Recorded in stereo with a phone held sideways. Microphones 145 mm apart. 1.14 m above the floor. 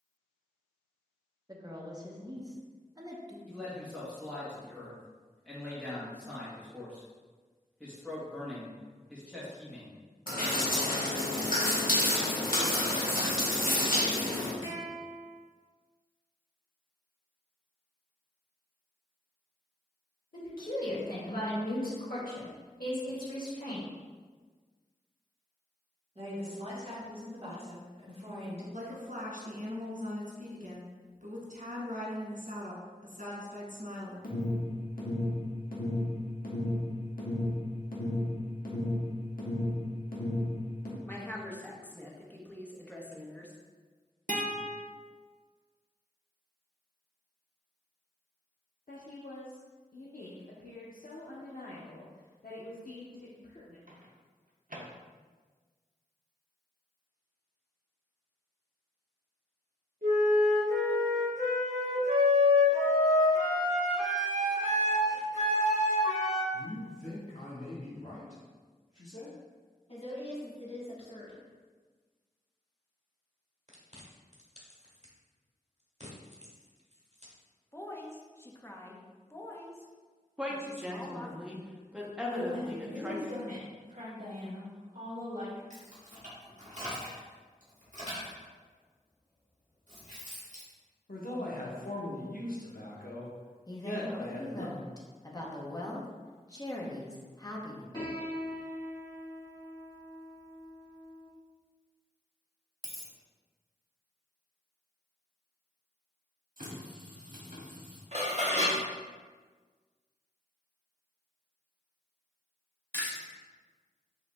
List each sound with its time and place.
1.5 s a woman speaking: 25° right (ahead or behind), 0.7 m
3.5 s a man speaking: 5° left (ahead or behind), 1.4 m
10.3 s dripping: 80° left, 1.6 m
14.6 s a guitar: 25° left (ahead or behind), 1.1 m
20.3 s a woman speaking: 80° left, 1.9 m
26.1 s a woman speaking: 45° right (ahead or behind), 1.9 m
28.7 s a woman speaking: 60° right (ahead or behind), 1.2 m
34.2 s an alarm: 80° left, 1.2 m
41.0 s a woman speaking: 10° left (ahead or behind), 0.8 m
44.3 s a guitar: 65° right (ahead or behind), 0.5 m
48.9 s a woman speaking: 75° left (ahead or behind), 0.6 m
53.9 s a microwave: 65° right (ahead or behind), 0.5 m
60.0 s a flute: 65° right (ahead or behind), 1.5 m
66.5 s a man speaking: 60° left (ahead or behind), 1.3 m
69.9 s a woman speaking: 40° left (ahead or behind), 1.0 m
73.7 s chewing: 50° right (ahead or behind), 1.1 m
77.7 s a woman speaking: 15° left (ahead or behind), 0.7 m
80.4 s a woman speaking: 5° right (ahead or behind), 0.6 m
82.3 s a woman speaking: 60° right (ahead or behind), 1.9 m
85.7 s keys jangling: 55° right (ahead or behind), 1.4 m
91.1 s a man speaking: 80° left, 0.9 m
93.7 s a woman speaking: 25° left (ahead or behind), 0.8 m
97.9 s a piano: 35° left (ahead or behind), 1.9 m
102.8 s a dropped coin: 25° left (ahead or behind), 0.6 m
106.6 s a running tap: 75° right (ahead or behind), 1.3 m
108.1 s dishes clattering: 50° right (ahead or behind), 0.8 m
112.9 s chewing: 15° left (ahead or behind), 1.1 m